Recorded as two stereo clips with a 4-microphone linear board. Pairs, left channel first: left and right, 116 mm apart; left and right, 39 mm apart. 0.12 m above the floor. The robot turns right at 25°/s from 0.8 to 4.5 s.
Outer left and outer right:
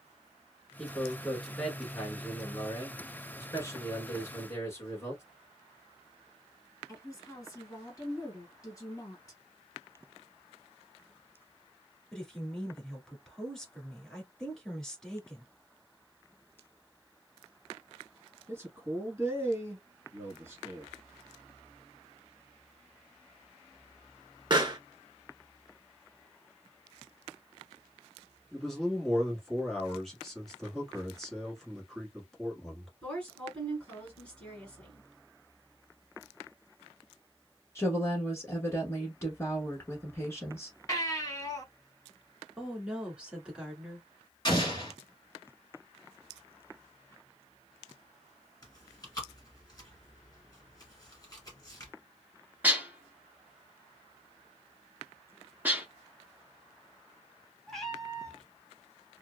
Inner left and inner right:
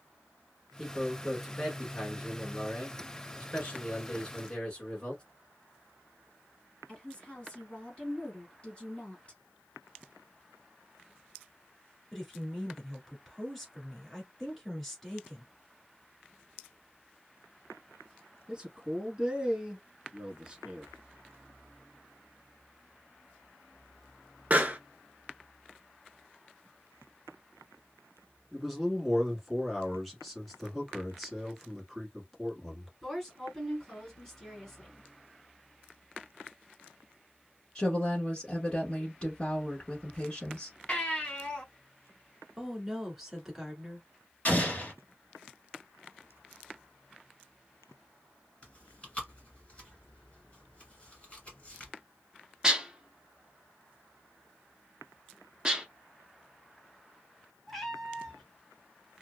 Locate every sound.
0.8 s a man speaking: 5° left (ahead or behind), 1.2 m; by 5.2 s 25° left (ahead or behind), 1.2 m
6.9 s a woman speaking: 30° left (ahead or behind), 1.8 m
12.1 s a woman speaking: 5° left (ahead or behind), 1.3 m
18.5 s a man speaking: 20° right (ahead or behind), 1.6 m
24.5 s a pop: 40° right (ahead or behind), 0.7 m
28.5 s a man speaking: centre (ahead or behind), 1.1 m
33.0 s a woman speaking: 10° left (ahead or behind), 1.9 m
37.8 s a woman speaking: 25° left (ahead or behind), 1.1 m
40.9 s a baby crying: 30° left (ahead or behind), 1.3 m
42.6 s a woman speaking: 5° right (ahead or behind), 1.3 m
44.5 s an explosion: 40° left (ahead or behind), 1.4 m
48.6 s chewing: 30° left (ahead or behind), 1.9 m
52.6 s dishes clattering: 15° right (ahead or behind), 0.9 m
57.7 s a cat meowing: 5° left (ahead or behind), 1.1 m